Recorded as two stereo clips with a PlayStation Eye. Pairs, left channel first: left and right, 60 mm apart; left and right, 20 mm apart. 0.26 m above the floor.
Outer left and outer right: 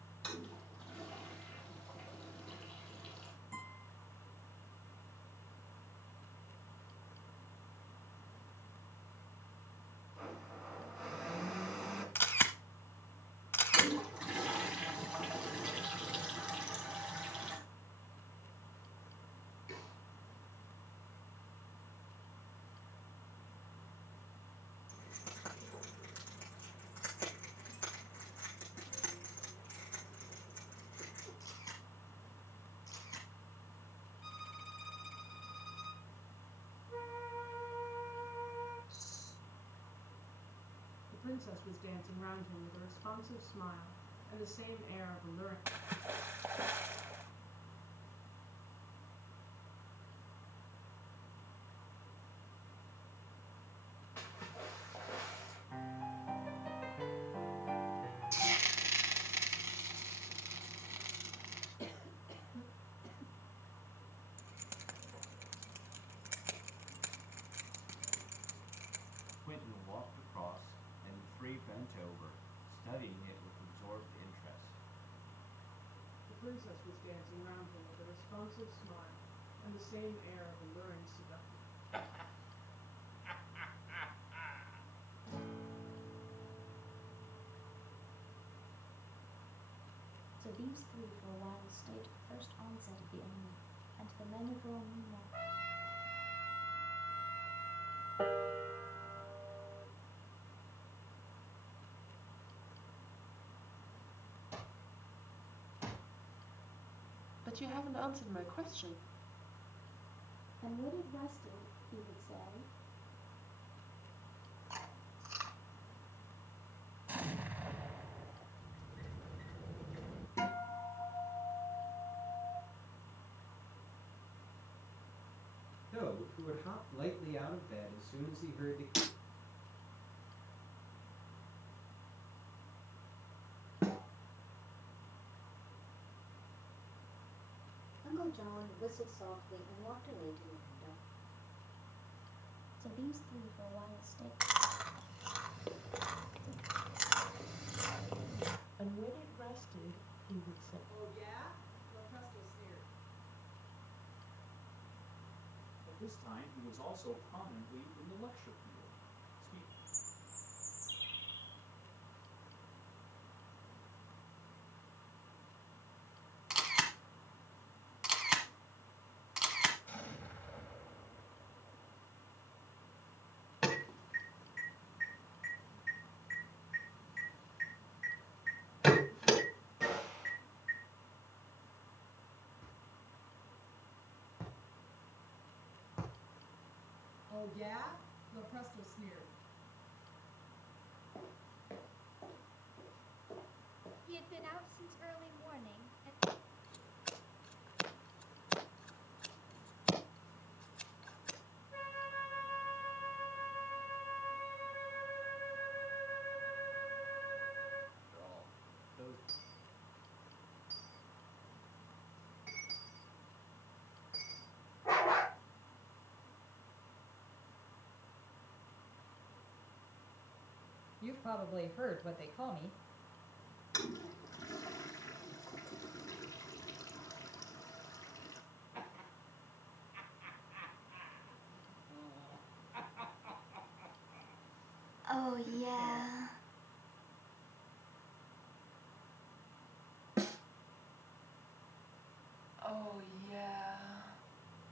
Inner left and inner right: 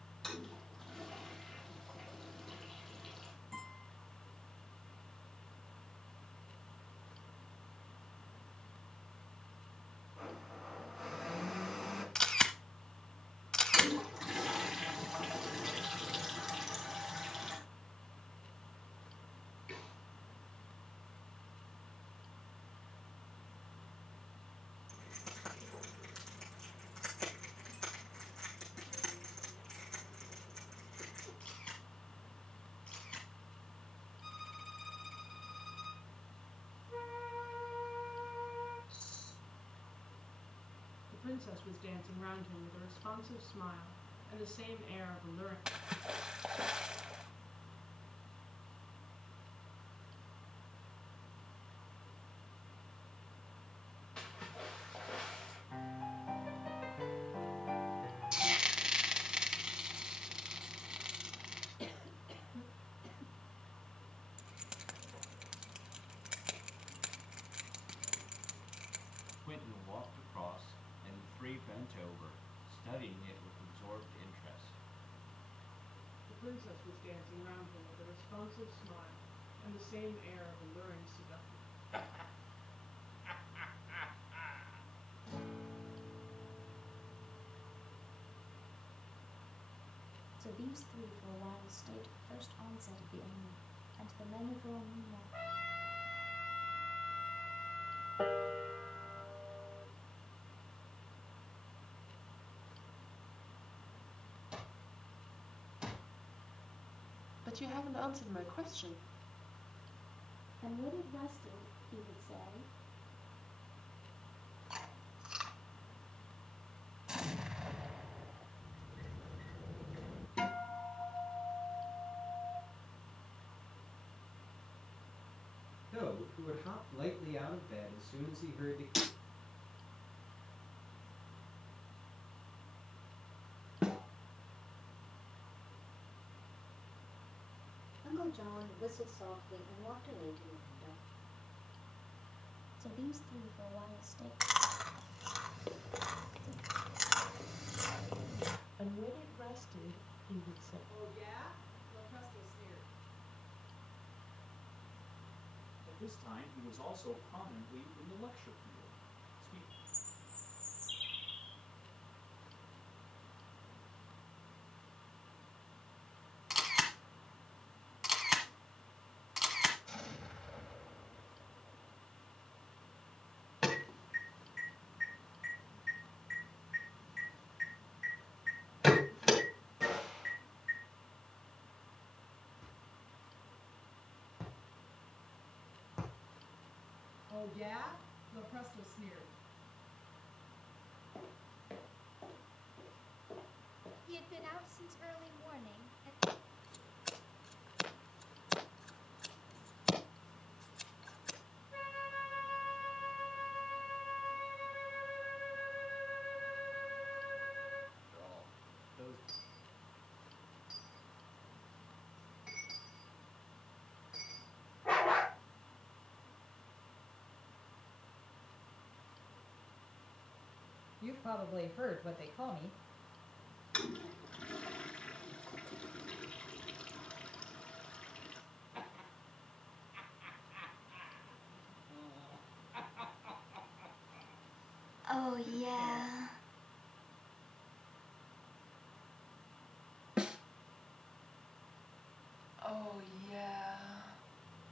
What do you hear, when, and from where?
0.2 s a toilet flushing: 20° left (ahead or behind), 2.5 m
3.5 s a guitar: 5° left (ahead or behind), 7 m
10.2 s a blender: 5° right (ahead or behind), 2.5 m
12.2 s a camera shutter: 40° left (ahead or behind), 0.7 m
13.7 s a toilet flushing: 15° right (ahead or behind), 2.5 m
19.7 s a snare drum: 65° left (ahead or behind), 6 m
24.9 s keys jangling: 30° left (ahead or behind), 8.5 m
31.4 s a camera shutter: 70° left (ahead or behind), 6 m
34.2 s a violin: 10° right (ahead or behind), 1.5 m
36.9 s a flute: 50° left (ahead or behind), 8 m
38.9 s a rattle: 65° left (ahead or behind), 3.5 m
41.1 s a woman speaking: 55° left (ahead or behind), 2.5 m
45.7 s a splash: 40° right (ahead or behind), 0.8 m
54.2 s a splash: 35° left (ahead or behind), 5 m
55.7 s a piano: 5° right (ahead or behind), 1.1 m
58.3 s frying: 45° right (ahead or behind), 1.3 m
61.8 s a cough: 40° left (ahead or behind), 8 m
64.4 s keys jangling: 40° right (ahead or behind), 0.8 m
69.5 s a man speaking: 50° left (ahead or behind), 2 m
76.3 s a woman speaking: 70° left (ahead or behind), 6.5 m
81.9 s laughter: 5° left (ahead or behind), 1.3 m
85.3 s a guitar: 30° left (ahead or behind), 9 m
90.4 s a woman speaking: 25° right (ahead or behind), 2.0 m
95.3 s a trumpet: 25° left (ahead or behind), 8.5 m
98.2 s a piano: 25° right (ahead or behind), 0.6 m
104.5 s an alarm clock: 35° right (ahead or behind), 3.5 m
107.5 s a woman speaking: 20° right (ahead or behind), 1.3 m
110.6 s a woman speaking: 40° left (ahead or behind), 8.5 m
114.7 s chewing: 45° right (ahead or behind), 1.8 m
117.1 s an explosion: 30° right (ahead or behind), 0.6 m
118.6 s a sliding door: 5° right (ahead or behind), 0.8 m
120.4 s a guitar: 50° left (ahead or behind), 2.5 m
125.9 s a man speaking: 15° left (ahead or behind), 3.5 m
128.9 s breaking glass: 5° right (ahead or behind), 4.5 m
133.8 s a snare drum: 50° right (ahead or behind), 1.5 m
138.0 s a woman speaking: 25° left (ahead or behind), 9 m
142.8 s a woman speaking: 30° right (ahead or behind), 1.4 m
144.4 s chewing: 15° right (ahead or behind), 1.0 m
148.8 s a woman speaking: 15° left (ahead or behind), 1.2 m
150.9 s a woman speaking: 10° right (ahead or behind), 5 m
155.9 s a man speaking: 30° left (ahead or behind), 7.5 m
159.7 s a bird: 50° left (ahead or behind), 2 m
166.5 s a camera shutter: 10° right (ahead or behind), 1.3 m
169.9 s an explosion: 30° left (ahead or behind), 1.5 m
173.6 s an alarm: 5° left (ahead or behind), 2 m
179.8 s a gunshot: 5° right (ahead or behind), 4.5 m
182.6 s a thud: 15° left (ahead or behind), 5 m
187.3 s a woman speaking: 55° right (ahead or behind), 3 m
191.2 s footsteps: 40° left (ahead or behind), 4 m; by 195.0 s 30° left (ahead or behind), 7.5 m
194.1 s a woman speaking: 20° right (ahead or behind), 0.9 m
196.2 s scissors: 15° left (ahead or behind), 1.0 m
201.7 s a flute: 25° left (ahead or behind), 3.5 m
207.9 s a man speaking: 35° right (ahead or behind), 1.7 m
209.3 s a dropped coin: 35° right (ahead or behind), 4.5 m
214.8 s a dog barking: 55° left (ahead or behind), 6 m
221.0 s a woman speaking: 5° left (ahead or behind), 1.3 m
223.7 s a toilet flushing: 70° left (ahead or behind), 0.9 m
228.7 s laughter: 35° right (ahead or behind), 3 m
235.0 s a woman speaking: 45° right (ahead or behind), 1.5 m
240.2 s a snare drum: 55° right (ahead or behind), 1.0 m
242.6 s a woman speaking: 35° right (ahead or behind), 1.4 m